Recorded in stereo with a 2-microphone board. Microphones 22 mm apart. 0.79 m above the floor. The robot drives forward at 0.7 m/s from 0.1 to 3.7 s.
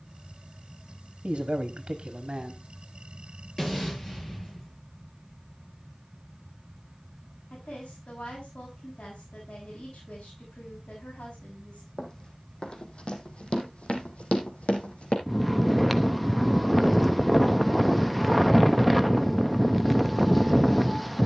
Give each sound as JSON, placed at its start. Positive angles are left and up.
{"t": 1.2, "sound": "a man speaking", "side_deg": -60, "distance_m": 1.4}
{"t": 3.6, "sound": "an explosion", "side_deg": 25, "distance_m": 6.5}
{"t": 7.5, "sound": "a woman speaking", "side_deg": 75, "distance_m": 6.5}
{"t": 12.0, "sound": "running footsteps", "side_deg": 35, "distance_m": 2.5}
{"t": 15.3, "sound": "snoring", "side_deg": 5, "distance_m": 0.7}